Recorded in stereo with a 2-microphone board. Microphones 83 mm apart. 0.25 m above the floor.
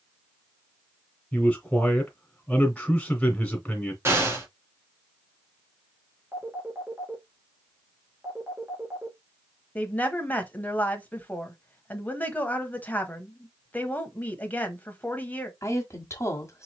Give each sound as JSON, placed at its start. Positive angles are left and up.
{"t": 1.3, "sound": "a man speaking", "side_deg": 15, "distance_m": 2.0}
{"t": 4.0, "sound": "an explosion", "side_deg": -30, "distance_m": 1.9}
{"t": 6.3, "sound": "a phone ringing", "side_deg": -25, "distance_m": 2.5}
{"t": 9.8, "sound": "a woman speaking", "side_deg": 20, "distance_m": 1.1}
{"t": 15.6, "sound": "a woman speaking", "side_deg": 35, "distance_m": 1.6}